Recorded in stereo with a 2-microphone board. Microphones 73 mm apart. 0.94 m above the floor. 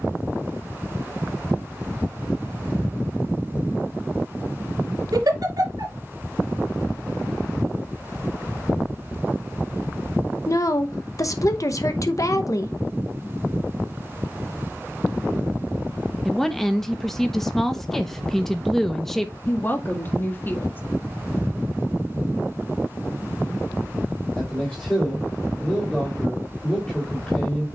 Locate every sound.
5.1 s a giggle: 55° right (ahead or behind), 3 m
10.5 s a woman speaking: 45° left (ahead or behind), 0.9 m
16.2 s a woman speaking: 5° left (ahead or behind), 1.0 m
19.5 s a woman speaking: 25° left (ahead or behind), 1.8 m
24.4 s a man speaking: 10° left (ahead or behind), 4 m